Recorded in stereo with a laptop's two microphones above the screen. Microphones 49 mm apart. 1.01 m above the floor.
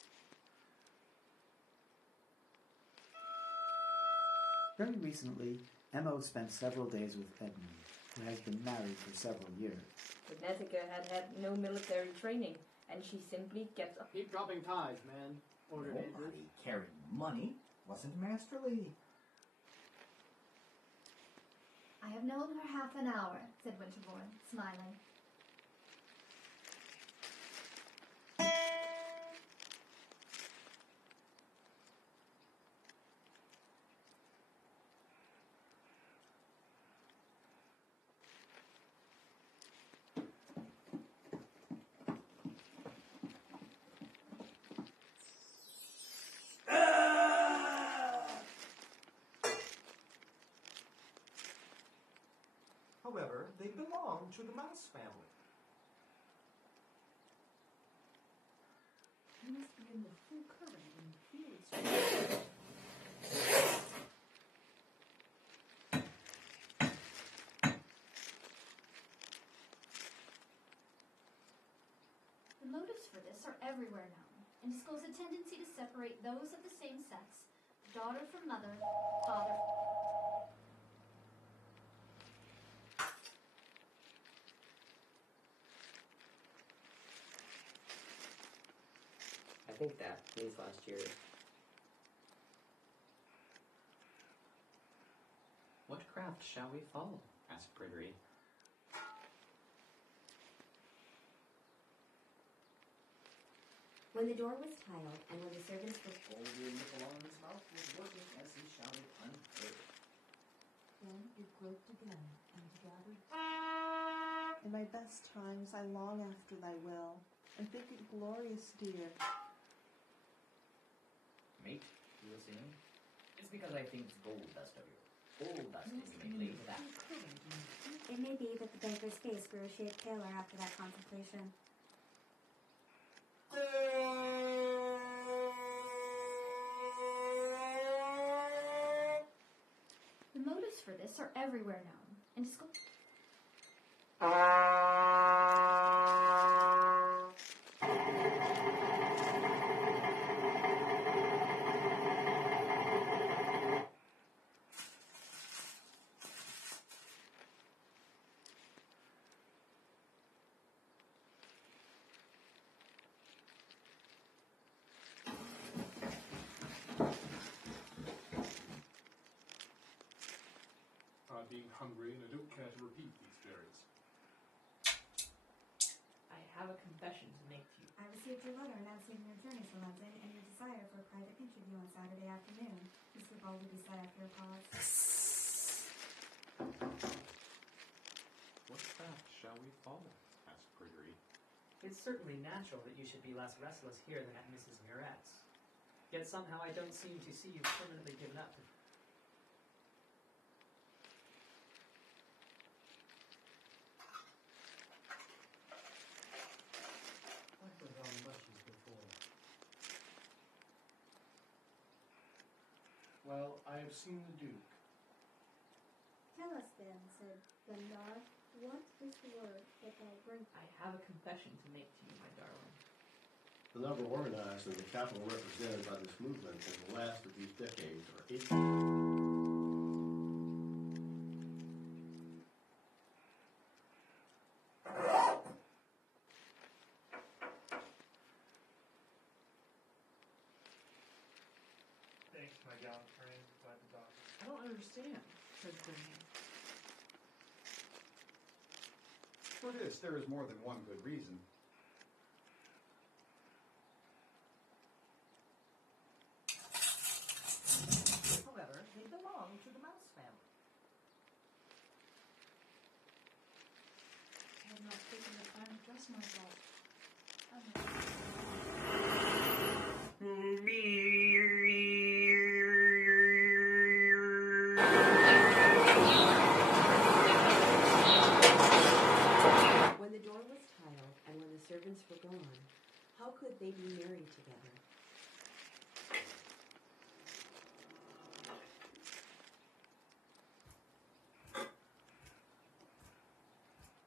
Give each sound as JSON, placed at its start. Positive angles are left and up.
{"t": 3.1, "sound": "a violin", "side_deg": -65, "distance_m": 0.5}
{"t": 4.8, "sound": "a man speaking", "side_deg": 60, "distance_m": 0.6}
{"t": 10.3, "sound": "a woman speaking", "side_deg": 20, "distance_m": 1.2}
{"t": 14.1, "sound": "a man speaking", "side_deg": -30, "distance_m": 2.0}
{"t": 15.8, "sound": "a man speaking", "side_deg": 50, "distance_m": 1.2}
{"t": 22.0, "sound": "a woman speaking", "side_deg": -10, "distance_m": 1.2}
{"t": 28.4, "sound": "a guitar", "side_deg": -75, "distance_m": 1.3}
{"t": 40.2, "sound": "running footsteps", "side_deg": 0, "distance_m": 1.1}
{"t": 45.2, "sound": "a chime", "side_deg": -40, "distance_m": 2.5}
{"t": 46.7, "sound": "a shout", "side_deg": -35, "distance_m": 2.5}
{"t": 49.4, "sound": "dishes clattering", "side_deg": 0, "distance_m": 1.3}
{"t": 53.0, "sound": "a man speaking", "side_deg": -45, "distance_m": 0.8}
{"t": 59.4, "sound": "a woman speaking", "side_deg": 15, "distance_m": 0.9}
{"t": 61.7, "sound": "a zipper", "side_deg": -20, "distance_m": 0.9}
{"t": 65.9, "sound": "hammering", "side_deg": -35, "distance_m": 2.5}
{"t": 72.6, "sound": "a woman speaking", "side_deg": -5, "distance_m": 1.9}
{"t": 78.6, "sound": "a phone ringing", "side_deg": -25, "distance_m": 2.0}
{"t": 83.0, "sound": "breaking glass", "side_deg": 15, "distance_m": 1.4}
{"t": 89.7, "sound": "a man speaking", "side_deg": -25, "distance_m": 1.4}
{"t": 95.9, "sound": "a man speaking", "side_deg": -40, "distance_m": 1.5}
{"t": 98.9, "sound": "dishes clattering", "side_deg": 85, "distance_m": 0.8}
{"t": 104.1, "sound": "a woman speaking", "side_deg": -45, "distance_m": 2.5}
{"t": 106.2, "sound": "a man speaking", "side_deg": -45, "distance_m": 1.3}
{"t": 111.0, "sound": "a woman speaking", "side_deg": -45, "distance_m": 2.5}
{"t": 113.3, "sound": "a trumpet", "side_deg": -10, "distance_m": 2.0}
{"t": 114.6, "sound": "a woman speaking", "side_deg": 75, "distance_m": 0.6}
{"t": 119.2, "sound": "dishes clattering", "side_deg": -25, "distance_m": 1.5}
{"t": 121.6, "sound": "a man speaking", "side_deg": -45, "distance_m": 2.0}
{"t": 125.8, "sound": "a woman speaking", "side_deg": -15, "distance_m": 0.7}
{"t": 128.1, "sound": "a woman speaking", "side_deg": -30, "distance_m": 1.3}
{"t": 133.5, "sound": "a shout", "side_deg": -40, "distance_m": 2.5}
{"t": 140.3, "sound": "a woman speaking", "side_deg": -20, "distance_m": 0.8}
{"t": 142.7, "sound": "a clink", "side_deg": -80, "distance_m": 1.3}
{"t": 144.2, "sound": "a trumpet", "side_deg": -55, "distance_m": 0.5}
{"t": 147.8, "sound": "a drill", "side_deg": -45, "distance_m": 0.9}
{"t": 154.7, "sound": "crumpling", "side_deg": -50, "distance_m": 0.8}
{"t": 165.3, "sound": "running footsteps", "side_deg": -45, "distance_m": 1.6}
{"t": 171.3, "sound": "a man speaking", "side_deg": -25, "distance_m": 2.0}
{"t": 174.8, "sound": "a splash", "side_deg": 0, "distance_m": 1.4}
{"t": 176.3, "sound": "a woman speaking", "side_deg": -30, "distance_m": 0.9}
{"t": 178.0, "sound": "a woman speaking", "side_deg": -45, "distance_m": 2.5}
{"t": 184.7, "sound": "a hiss", "side_deg": 50, "distance_m": 0.8}
{"t": 186.6, "sound": "knocking", "side_deg": -40, "distance_m": 0.7}
{"t": 188.7, "sound": "a man speaking", "side_deg": 10, "distance_m": 0.8}
{"t": 191.8, "sound": "a man speaking", "side_deg": -55, "distance_m": 1.5}
{"t": 197.6, "sound": "a clap", "side_deg": -20, "distance_m": 1.5}
{"t": 204.0, "sound": "a dropped coin", "side_deg": -20, "distance_m": 2.5}
{"t": 207.6, "sound": "a man speaking", "side_deg": -35, "distance_m": 2.5}
{"t": 213.2, "sound": "a man speaking", "side_deg": -10, "distance_m": 2.5}
{"t": 216.3, "sound": "a woman speaking", "side_deg": -25, "distance_m": 1.9}
{"t": 220.5, "sound": "a woman speaking", "side_deg": -50, "distance_m": 0.7}
{"t": 223.7, "sound": "a man speaking", "side_deg": -10, "distance_m": 1.6}
{"t": 228.5, "sound": "a guitar", "side_deg": -45, "distance_m": 2.5}
{"t": 234.8, "sound": "a zipper", "side_deg": -60, "distance_m": 1.2}
{"t": 237.1, "sound": "knocking", "side_deg": -10, "distance_m": 1.9}
{"t": 242.3, "sound": "a man speaking", "side_deg": -60, "distance_m": 1.3}
{"t": 244.4, "sound": "a woman speaking", "side_deg": -15, "distance_m": 0.7}
{"t": 249.6, "sound": "a man speaking", "side_deg": 40, "distance_m": 0.8}
{"t": 256.5, "sound": "crumpling", "side_deg": -55, "distance_m": 1.2}
{"t": 258.4, "sound": "a man speaking", "side_deg": -30, "distance_m": 0.6}
{"t": 264.6, "sound": "a woman speaking", "side_deg": 0, "distance_m": 1.4}
{"t": 267.8, "sound": "breathing", "side_deg": 50, "distance_m": 0.7}
{"t": 270.2, "sound": "singing", "side_deg": -15, "distance_m": 1.1}
{"t": 274.8, "sound": "a bird", "side_deg": 5, "distance_m": 1.5}
{"t": 280.0, "sound": "a woman speaking", "side_deg": 10, "distance_m": 0.5}
{"t": 286.1, "sound": "a clunk", "side_deg": -40, "distance_m": 0.5}
{"t": 290.6, "sound": "dripping", "side_deg": -35, "distance_m": 1.0}